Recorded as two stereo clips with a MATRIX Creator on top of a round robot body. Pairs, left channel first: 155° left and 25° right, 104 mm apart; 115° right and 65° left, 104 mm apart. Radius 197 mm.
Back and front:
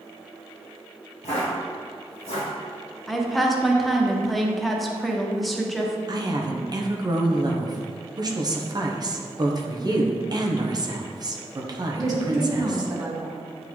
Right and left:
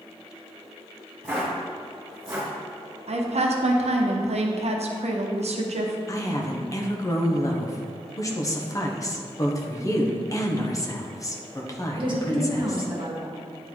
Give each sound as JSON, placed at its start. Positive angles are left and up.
{"t": 1.2, "sound": "footsteps", "azimuth_deg": 155, "distance_m": 1.1}
{"t": 3.1, "sound": "a woman speaking", "azimuth_deg": 70, "distance_m": 0.9}
{"t": 6.1, "sound": "a woman speaking", "azimuth_deg": -60, "distance_m": 1.1}
{"t": 12.0, "sound": "a woman speaking", "azimuth_deg": 30, "distance_m": 1.4}